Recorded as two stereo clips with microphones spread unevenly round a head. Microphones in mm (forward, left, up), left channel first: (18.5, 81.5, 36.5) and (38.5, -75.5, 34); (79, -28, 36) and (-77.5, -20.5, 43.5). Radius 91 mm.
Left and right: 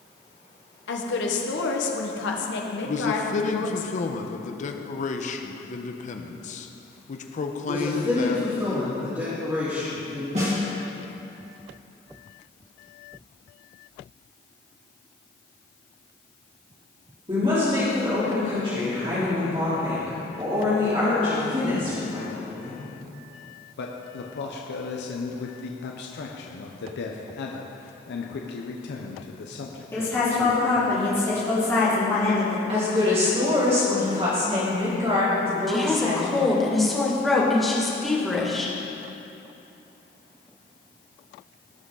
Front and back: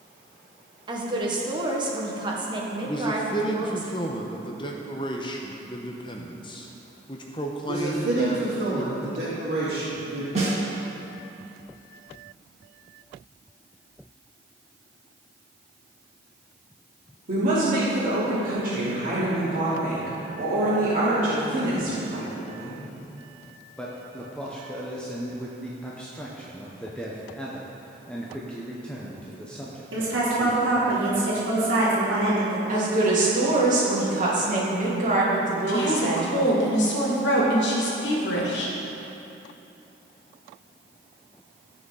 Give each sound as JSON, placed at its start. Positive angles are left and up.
{"t": 0.9, "sound": "a woman speaking", "azimuth_deg": 115, "distance_m": 1.4}
{"t": 2.9, "sound": "a man speaking", "azimuth_deg": 60, "distance_m": 0.8}
{"t": 7.7, "sound": "a man speaking", "azimuth_deg": -160, "distance_m": 3.0}
{"t": 10.3, "sound": "a snare drum", "azimuth_deg": -135, "distance_m": 3.5}
{"t": 17.3, "sound": "a woman speaking", "azimuth_deg": -145, "distance_m": 3.0}
{"t": 23.8, "sound": "a man speaking", "azimuth_deg": 85, "distance_m": 0.8}
{"t": 29.9, "sound": "a woman speaking", "azimuth_deg": 175, "distance_m": 3.5}
{"t": 32.7, "sound": "a woman speaking", "azimuth_deg": -140, "distance_m": 3.0}
{"t": 35.7, "sound": "a woman speaking", "azimuth_deg": 10, "distance_m": 2.5}